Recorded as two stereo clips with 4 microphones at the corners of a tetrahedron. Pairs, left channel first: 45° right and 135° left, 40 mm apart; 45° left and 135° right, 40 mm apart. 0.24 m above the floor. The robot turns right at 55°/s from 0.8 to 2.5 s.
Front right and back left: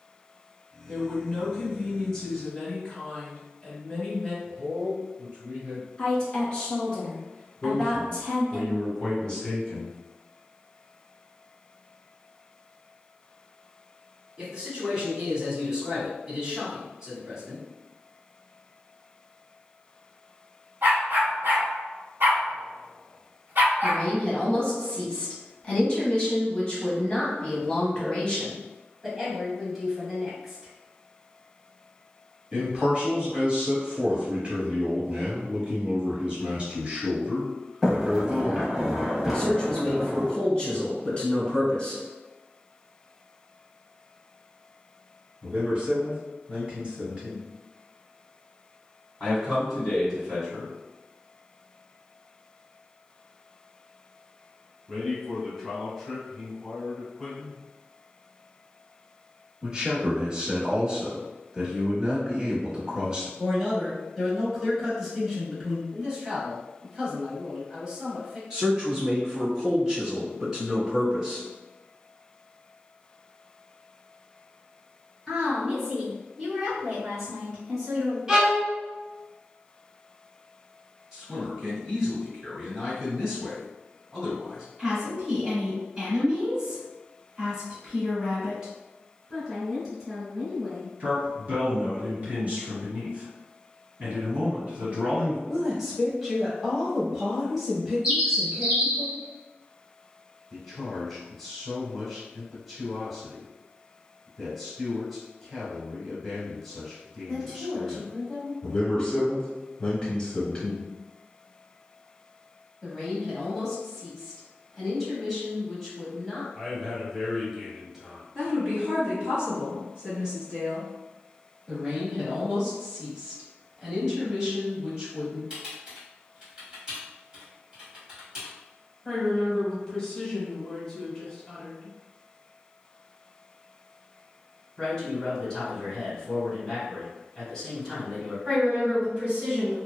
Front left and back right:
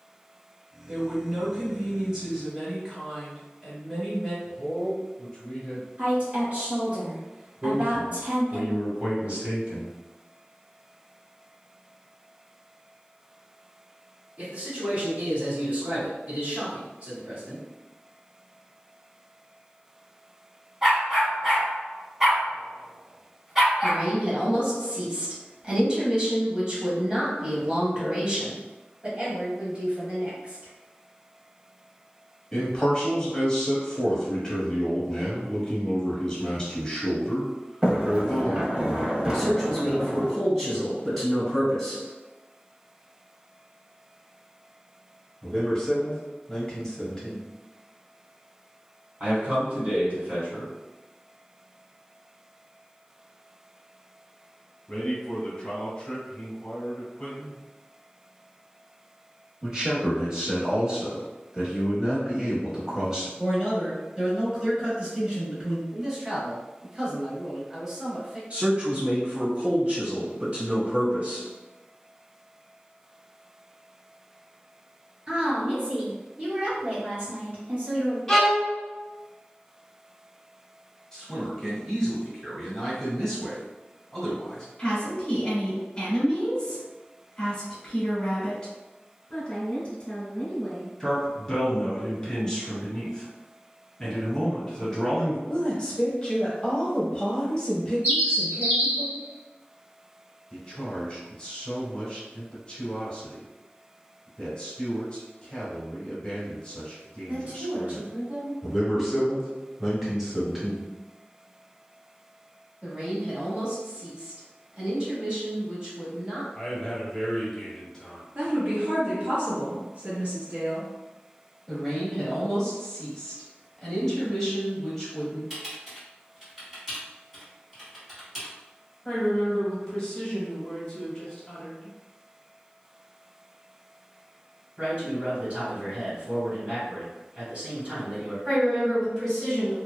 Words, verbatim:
There were no conveniences of any kind, and many men... Hole, which we had... Height at shoulder, about ten... Well, you were quite mistaken. If the situation is as you describe it, it is shocking, said the President. The rain had almost ceased, an intermission which would not be of long duration. But Edward would do for the next. In parcels as set forth, returned the old man, looking over his master's shoulder. The search was made for a cold chisel, but to no purpose. November seventh, nineteen seventeen. I have come today to fetch her. Ready for the trial trip, he inquired of Quentin. But Shepard had said also that he would not be able to cross. For another, there was no clear-cut distinction between... In this travel, because of my wound, I was somewhat fixed. Search was made for a cold chisel, but to no purpose. Ah, Mitzi, you were up late last night, and so you were... Swimmer can easily carry a knife in this way. Otherwise... Hasn't he any enemies? Asked Peter Rabbit. But I meant to tell him anyway. Sharp bell note impinged from beneath. And in a moment, the drawing... Will I expect you at all the parties and picnics and carnival? He charged with so much impetuosity that Stuart's cavalry abandoned such dangerous ground. November seventh, nineteen seventeen. The rain had almost ceased, an intermission which would not... I have had a variegated time. That would be hardly possible, said Missus Dale. The rain had almost ceased, an intermission which would... I remember with precision the words you have just uttered. Try to rub the top of your head forward and backward, at the same time that you are... I remember with precision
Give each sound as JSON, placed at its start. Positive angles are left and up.
{"t": 0.9, "sound": "a woman speaking", "azimuth_deg": -160, "distance_m": 0.9}
{"t": 4.5, "sound": "a man speaking", "azimuth_deg": 110, "distance_m": 1.6}
{"t": 6.0, "sound": "a woman speaking", "azimuth_deg": -105, "distance_m": 1.6}
{"t": 7.6, "sound": "a man speaking", "azimuth_deg": -120, "distance_m": 1.8}
{"t": 14.4, "sound": "a man speaking", "azimuth_deg": -160, "distance_m": 1.6}
{"t": 20.8, "sound": "a dog barking", "azimuth_deg": 150, "distance_m": 1.0}
{"t": 23.8, "sound": "a woman speaking", "azimuth_deg": -85, "distance_m": 1.1}
{"t": 29.0, "sound": "a woman speaking", "azimuth_deg": -140, "distance_m": 1.0}
{"t": 32.5, "sound": "a man speaking", "azimuth_deg": 105, "distance_m": 1.1}
{"t": 37.8, "sound": "a sliding door", "azimuth_deg": -160, "distance_m": 0.7}
{"t": 39.3, "sound": "a man speaking", "azimuth_deg": -35, "distance_m": 1.5}
{"t": 45.4, "sound": "a man speaking", "azimuth_deg": 120, "distance_m": 1.7}
{"t": 49.2, "sound": "a man speaking", "azimuth_deg": -145, "distance_m": 2.0}
{"t": 54.9, "sound": "a man speaking", "azimuth_deg": 40, "distance_m": 1.1}
{"t": 59.6, "sound": "a man speaking", "azimuth_deg": 175, "distance_m": 1.0}
{"t": 63.4, "sound": "a man speaking", "azimuth_deg": -150, "distance_m": 1.0}
{"t": 65.9, "sound": "a man speaking", "azimuth_deg": 165, "distance_m": 1.0}
{"t": 68.5, "sound": "a man speaking", "azimuth_deg": -155, "distance_m": 1.5}
{"t": 75.3, "sound": "a woman speaking", "azimuth_deg": -130, "distance_m": 1.9}
{"t": 78.3, "sound": "a violin", "azimuth_deg": 105, "distance_m": 0.8}
{"t": 81.1, "sound": "a man speaking", "azimuth_deg": 85, "distance_m": 1.3}
{"t": 84.8, "sound": "a woman speaking", "azimuth_deg": 75, "distance_m": 1.3}
{"t": 89.3, "sound": "a woman speaking", "azimuth_deg": 60, "distance_m": 1.3}
{"t": 91.0, "sound": "a man speaking", "azimuth_deg": 110, "distance_m": 1.8}
{"t": 95.5, "sound": "a woman speaking", "azimuth_deg": 55, "distance_m": 1.0}
{"t": 98.0, "sound": "a bird", "azimuth_deg": -165, "distance_m": 2.0}
{"t": 100.5, "sound": "a man speaking", "azimuth_deg": 45, "distance_m": 1.1}
{"t": 107.3, "sound": "a woman speaking", "azimuth_deg": -135, "distance_m": 1.5}
{"t": 108.6, "sound": "a man speaking", "azimuth_deg": -50, "distance_m": 0.9}
{"t": 112.8, "sound": "a woman speaking", "azimuth_deg": -135, "distance_m": 1.2}
{"t": 116.5, "sound": "a man speaking", "azimuth_deg": 65, "distance_m": 0.9}
{"t": 118.3, "sound": "a woman speaking", "azimuth_deg": -175, "distance_m": 1.3}
{"t": 121.7, "sound": "a woman speaking", "azimuth_deg": 100, "distance_m": 1.3}
{"t": 125.5, "sound": "typing on a keyboard", "azimuth_deg": 155, "distance_m": 1.7}
{"t": 129.1, "sound": "a woman speaking", "azimuth_deg": -5, "distance_m": 1.0}
{"t": 134.8, "sound": "a man speaking", "azimuth_deg": -110, "distance_m": 1.8}
{"t": 138.4, "sound": "a woman speaking", "azimuth_deg": 140, "distance_m": 1.7}